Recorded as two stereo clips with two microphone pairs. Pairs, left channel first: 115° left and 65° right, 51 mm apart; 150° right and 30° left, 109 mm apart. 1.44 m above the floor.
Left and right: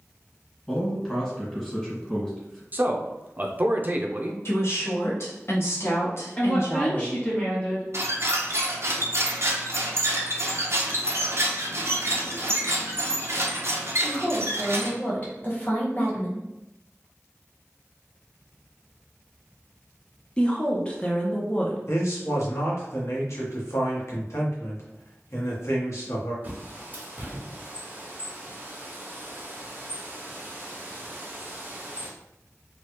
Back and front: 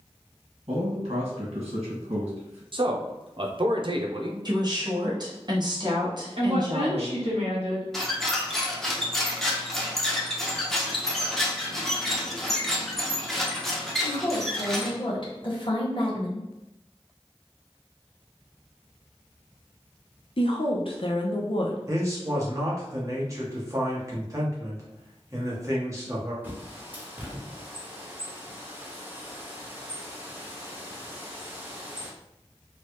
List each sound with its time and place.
0.7 s a man speaking: 40° left, 1.7 m
2.7 s a man speaking: 10° right, 0.5 m
4.5 s a woman speaking: 80° left, 1.1 m
6.4 s a woman speaking: 55° left, 1.5 m
7.9 s a squeak: 70° right, 0.6 m
14.0 s a woman speaking: 170° left, 1.1 m
20.4 s a woman speaking: 175° right, 0.7 m
21.9 s a man speaking: 90° left, 1.2 m
26.4 s a bird: 35° right, 0.8 m